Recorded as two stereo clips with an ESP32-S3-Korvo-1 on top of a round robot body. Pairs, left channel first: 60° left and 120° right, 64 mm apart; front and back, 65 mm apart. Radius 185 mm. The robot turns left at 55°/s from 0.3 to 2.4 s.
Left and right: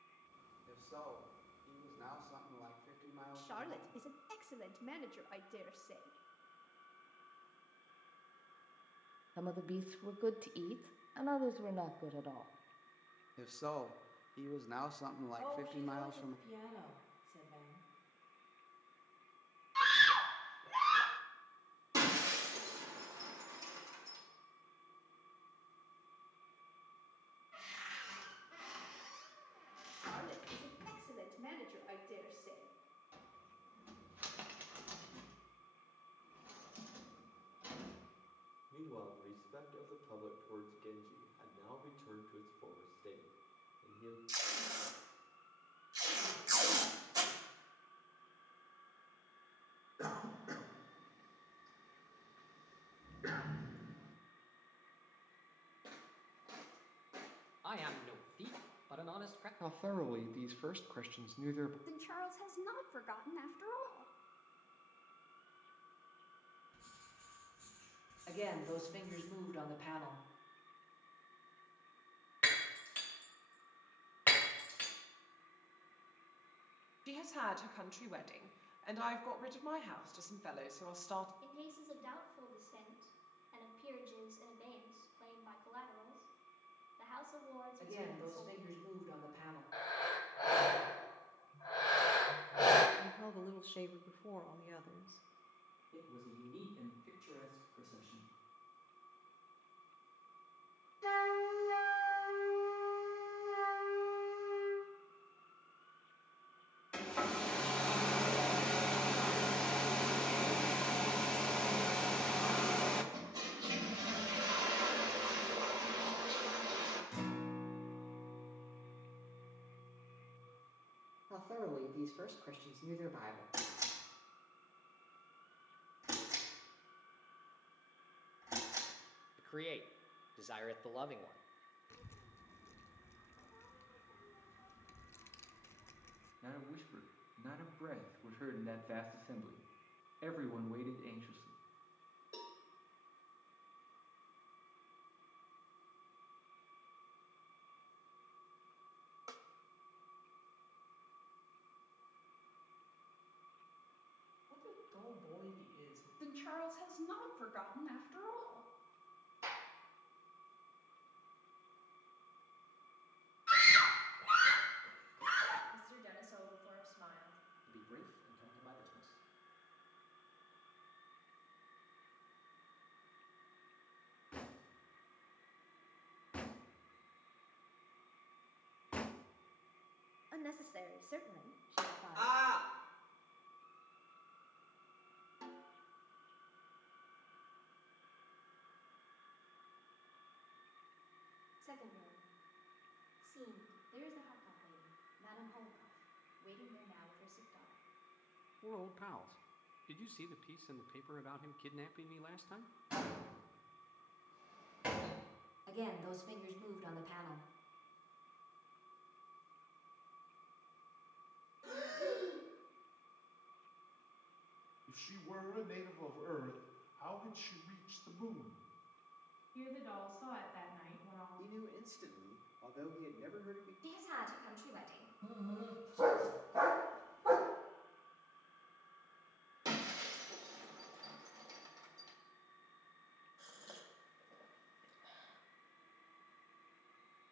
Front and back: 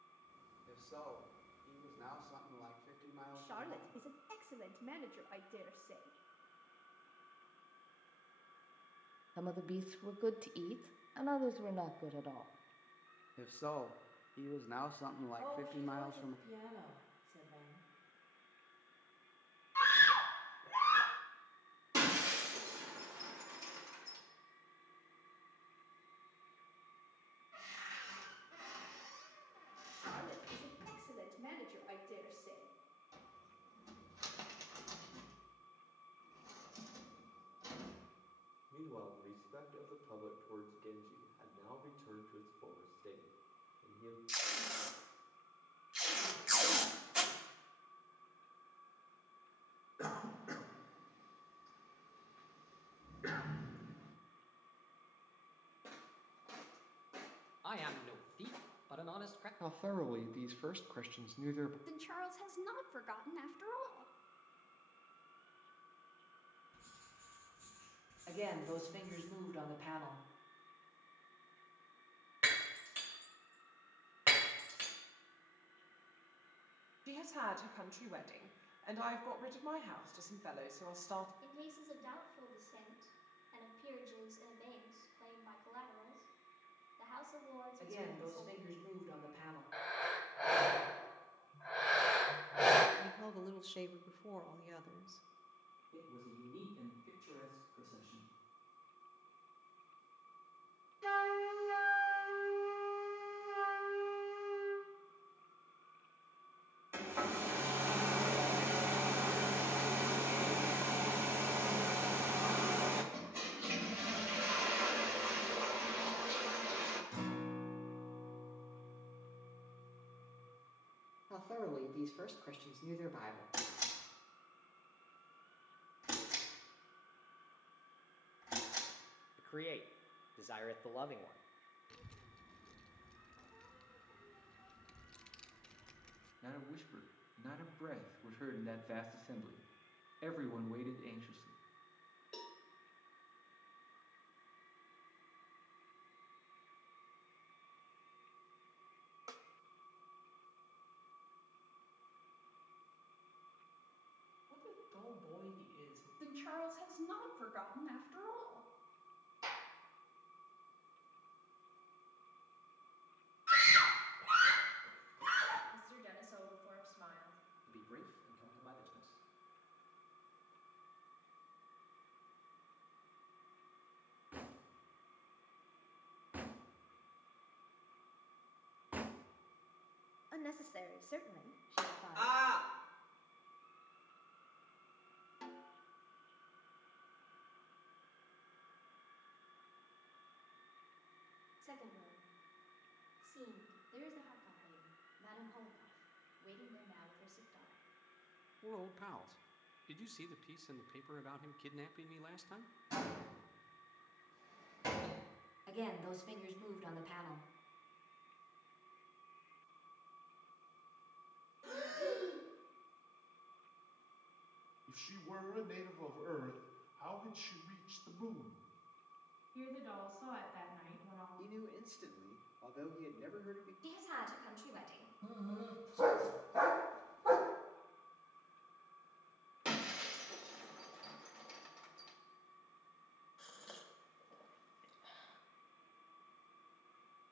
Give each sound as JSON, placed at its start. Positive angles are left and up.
{"t": 0.7, "sound": "a man speaking", "azimuth_deg": -65, "distance_m": 2.0}
{"t": 3.4, "sound": "a woman speaking", "azimuth_deg": 155, "distance_m": 0.8}
{"t": 9.4, "sound": "a woman speaking", "azimuth_deg": -140, "distance_m": 0.7}
{"t": 13.4, "sound": "a man speaking", "azimuth_deg": -20, "distance_m": 0.7}
{"t": 15.4, "sound": "a woman speaking", "azimuth_deg": 160, "distance_m": 1.4}
{"t": 19.8, "sound": "a scream", "azimuth_deg": -30, "distance_m": 0.7}
{"t": 21.9, "sound": "breaking glass", "azimuth_deg": -150, "distance_m": 3.5}
{"t": 27.5, "sound": "a cupboard door", "azimuth_deg": 160, "distance_m": 1.6}
{"t": 29.9, "sound": "a woman speaking", "azimuth_deg": 175, "distance_m": 4.0}
{"t": 33.1, "sound": "a cupboard door", "azimuth_deg": -175, "distance_m": 1.7}
{"t": 38.7, "sound": "a man speaking", "azimuth_deg": 145, "distance_m": 3.0}
{"t": 44.3, "sound": "tape being pulled", "azimuth_deg": -105, "distance_m": 1.3}
{"t": 50.0, "sound": "a cough", "azimuth_deg": -135, "distance_m": 1.7}
{"t": 55.8, "sound": "footsteps", "azimuth_deg": -130, "distance_m": 1.3}
{"t": 57.6, "sound": "a man speaking", "azimuth_deg": -70, "distance_m": 1.1}
{"t": 59.6, "sound": "a man speaking", "azimuth_deg": -145, "distance_m": 0.8}
{"t": 61.9, "sound": "a woman speaking", "azimuth_deg": 85, "distance_m": 0.8}
{"t": 66.7, "sound": "writing", "azimuth_deg": 135, "distance_m": 4.0}
{"t": 68.3, "sound": "a woman speaking", "azimuth_deg": 125, "distance_m": 2.0}
{"t": 72.4, "sound": "breaking glass", "azimuth_deg": 125, "distance_m": 1.8}
{"t": 77.1, "sound": "a woman speaking", "azimuth_deg": 155, "distance_m": 1.3}
{"t": 81.4, "sound": "a woman speaking", "azimuth_deg": 175, "distance_m": 2.5}
{"t": 87.8, "sound": "a woman speaking", "azimuth_deg": -140, "distance_m": 3.5}
{"t": 89.7, "sound": "breathing", "azimuth_deg": 85, "distance_m": 0.7}
{"t": 93.0, "sound": "a woman speaking", "azimuth_deg": 90, "distance_m": 0.8}
{"t": 95.9, "sound": "a man speaking", "azimuth_deg": 160, "distance_m": 3.5}
{"t": 101.0, "sound": "a flute", "azimuth_deg": 95, "distance_m": 0.6}
{"t": 106.9, "sound": "a hair dryer", "azimuth_deg": 135, "distance_m": 1.2}
{"t": 113.1, "sound": "a toilet flushing", "azimuth_deg": -125, "distance_m": 1.4}
{"t": 117.1, "sound": "a guitar", "azimuth_deg": 160, "distance_m": 2.5}
{"t": 121.3, "sound": "a man speaking", "azimuth_deg": -85, "distance_m": 1.3}
{"t": 123.5, "sound": "a camera shutter", "azimuth_deg": -155, "distance_m": 4.5}
{"t": 129.4, "sound": "a man speaking", "azimuth_deg": -20, "distance_m": 0.7}
{"t": 131.9, "sound": "a child speaking", "azimuth_deg": 70, "distance_m": 0.5}
{"t": 136.4, "sound": "a man speaking", "azimuth_deg": -115, "distance_m": 1.3}
{"t": 142.3, "sound": "a cowbell", "azimuth_deg": -85, "distance_m": 1.3}
{"t": 149.3, "sound": "a snare drum", "azimuth_deg": -150, "distance_m": 0.6}
{"t": 154.5, "sound": "a woman speaking", "azimuth_deg": -140, "distance_m": 3.5}
{"t": 156.2, "sound": "a woman speaking", "azimuth_deg": 125, "distance_m": 2.0}
{"t": 159.4, "sound": "a gunshot", "azimuth_deg": -160, "distance_m": 2.0}
{"t": 163.5, "sound": "a scream", "azimuth_deg": 125, "distance_m": 2.5}
{"t": 165.7, "sound": "a woman speaking", "azimuth_deg": -140, "distance_m": 3.0}
{"t": 167.7, "sound": "a man speaking", "azimuth_deg": -130, "distance_m": 3.5}
{"t": 174.3, "sound": "knocking", "azimuth_deg": 125, "distance_m": 0.5}
{"t": 180.3, "sound": "a woman speaking", "azimuth_deg": -65, "distance_m": 0.9}
{"t": 181.8, "sound": "a scream", "azimuth_deg": -140, "distance_m": 2.0}
{"t": 185.4, "sound": "a snare drum", "azimuth_deg": -90, "distance_m": 1.0}
{"t": 191.6, "sound": "a woman speaking", "azimuth_deg": -155, "distance_m": 3.0}
{"t": 193.9, "sound": "a woman speaking", "azimuth_deg": -160, "distance_m": 2.0}
{"t": 198.6, "sound": "a man speaking", "azimuth_deg": 85, "distance_m": 0.7}
{"t": 202.9, "sound": "a door slam", "azimuth_deg": 170, "distance_m": 4.0}
{"t": 205.7, "sound": "a woman speaking", "azimuth_deg": -110, "distance_m": 2.0}
{"t": 211.6, "sound": "breathing", "azimuth_deg": -140, "distance_m": 1.9}
{"t": 214.9, "sound": "a man speaking", "azimuth_deg": 115, "distance_m": 1.9}
{"t": 219.5, "sound": "a woman speaking", "azimuth_deg": 125, "distance_m": 3.5}
{"t": 221.4, "sound": "a man speaking", "azimuth_deg": -120, "distance_m": 1.8}
{"t": 223.8, "sound": "a woman speaking", "azimuth_deg": -165, "distance_m": 4.0}
{"t": 225.2, "sound": "a dog barking", "azimuth_deg": -150, "distance_m": 2.0}
{"t": 229.7, "sound": "breaking glass", "azimuth_deg": -110, "distance_m": 1.6}
{"t": 233.4, "sound": "a gasp", "azimuth_deg": -85, "distance_m": 0.7}